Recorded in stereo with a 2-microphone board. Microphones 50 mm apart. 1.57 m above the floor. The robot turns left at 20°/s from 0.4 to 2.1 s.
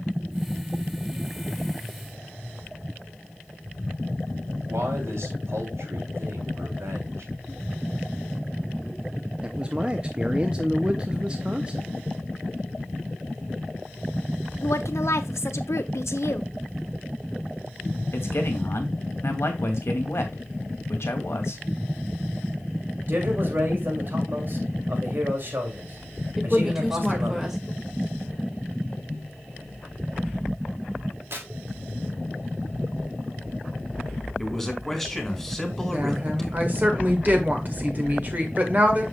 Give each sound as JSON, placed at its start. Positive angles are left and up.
{"t": 4.7, "sound": "a man speaking", "side_deg": -75, "distance_m": 3.0}
{"t": 9.4, "sound": "a man speaking", "side_deg": -25, "distance_m": 0.6}
{"t": 14.6, "sound": "a woman speaking", "side_deg": 85, "distance_m": 0.8}
{"t": 18.1, "sound": "a man speaking", "side_deg": 75, "distance_m": 1.7}
{"t": 23.1, "sound": "a man speaking", "side_deg": -50, "distance_m": 2.5}
{"t": 26.4, "sound": "a woman speaking", "side_deg": -10, "distance_m": 1.9}
{"t": 31.3, "sound": "tearing paper", "side_deg": -65, "distance_m": 1.7}
{"t": 34.4, "sound": "a man speaking", "side_deg": 5, "distance_m": 2.0}
{"t": 35.9, "sound": "a woman speaking", "side_deg": -40, "distance_m": 1.4}